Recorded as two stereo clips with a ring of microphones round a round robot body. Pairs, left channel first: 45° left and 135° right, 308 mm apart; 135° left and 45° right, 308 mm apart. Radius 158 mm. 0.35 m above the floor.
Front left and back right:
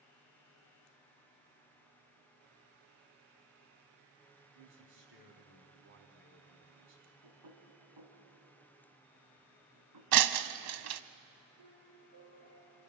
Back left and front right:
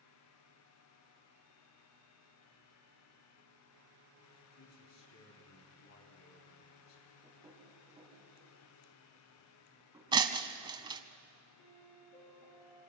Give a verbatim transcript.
Lucy stared at him with widely open eyes.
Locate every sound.
4.5 s a man speaking: 175° left, 3 m
7.2 s knocking: 125° right, 3.5 m
10.1 s breaking glass: 120° right, 0.9 m
11.6 s a piano: 165° right, 6.5 m